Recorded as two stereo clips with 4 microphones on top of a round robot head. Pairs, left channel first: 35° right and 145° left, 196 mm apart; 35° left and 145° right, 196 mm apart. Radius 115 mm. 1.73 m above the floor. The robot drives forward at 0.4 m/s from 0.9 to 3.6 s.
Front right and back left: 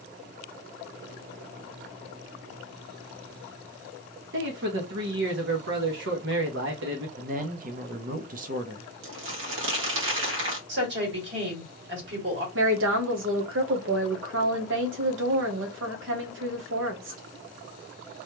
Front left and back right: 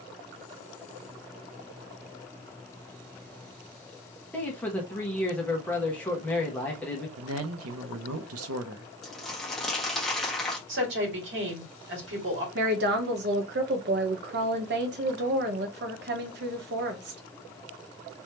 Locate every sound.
4.3 s a man speaking: 115° left, 1.1 m
7.2 s a man speaking: 160° right, 0.7 m
9.0 s crumpling: 120° left, 1.4 m
10.7 s a woman speaking: straight behind, 2 m
12.6 s a woman speaking: 175° left, 1.0 m